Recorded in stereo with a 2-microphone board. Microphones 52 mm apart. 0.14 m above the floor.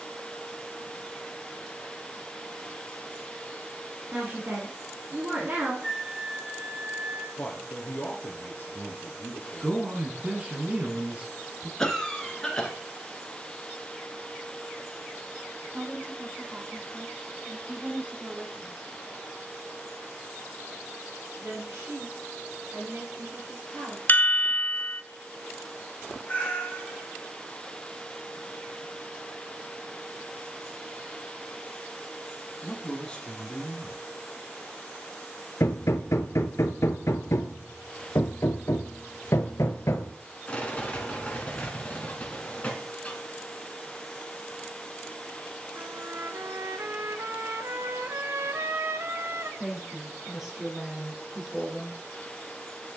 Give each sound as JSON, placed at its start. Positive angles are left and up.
{"t": 4.1, "sound": "a woman speaking", "side_deg": -40, "distance_m": 1.5}
{"t": 5.8, "sound": "a flute", "side_deg": -5, "distance_m": 0.7}
{"t": 7.4, "sound": "a man speaking", "side_deg": 40, "distance_m": 1.9}
{"t": 8.8, "sound": "a man speaking", "side_deg": -25, "distance_m": 1.1}
{"t": 11.8, "sound": "a cough", "side_deg": 10, "distance_m": 1.7}
{"t": 15.7, "sound": "a woman speaking", "side_deg": -25, "distance_m": 1.1}
{"t": 21.4, "sound": "a woman speaking", "side_deg": -65, "distance_m": 4.0}
{"t": 24.1, "sound": "a chime", "side_deg": 35, "distance_m": 0.5}
{"t": 26.3, "sound": "a cat meowing", "side_deg": 30, "distance_m": 2.5}
{"t": 32.6, "sound": "a man speaking", "side_deg": 20, "distance_m": 1.1}
{"t": 35.6, "sound": "hammering", "side_deg": 65, "distance_m": 0.7}
{"t": 40.5, "sound": "a rattle", "side_deg": 25, "distance_m": 1.8}
{"t": 45.8, "sound": "a trumpet", "side_deg": -60, "distance_m": 0.6}
{"t": 49.6, "sound": "a woman speaking", "side_deg": -5, "distance_m": 2.5}